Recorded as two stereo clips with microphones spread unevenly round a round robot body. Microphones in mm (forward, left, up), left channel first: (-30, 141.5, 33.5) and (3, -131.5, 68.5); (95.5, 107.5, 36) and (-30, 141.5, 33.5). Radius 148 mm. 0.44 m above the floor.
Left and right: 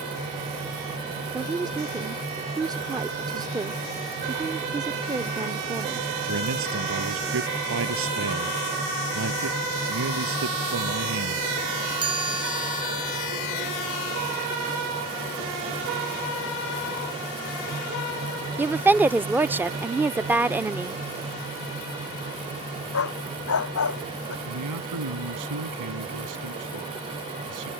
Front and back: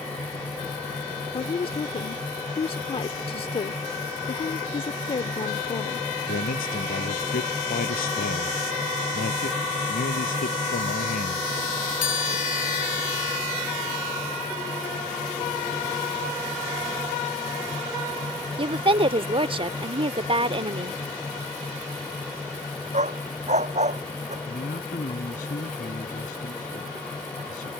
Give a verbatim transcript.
While he was walking, he was surprised to still. Behold, his appeared round the corner. For an instant I was gripped by despair. My foot nearly slipped from my hand. You've offended his lordship, and he is a bad enemy.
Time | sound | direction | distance
1.3 | a woman speaking | 5° right | ?
6.3 | a man speaking | 35° right | ?
12.0 | a chime | 5° right | ?
18.6 | a woman speaking | 170° right | ?
22.9 | a dog barking | 135° left | ?
24.4 | a man speaking | 60° right | ?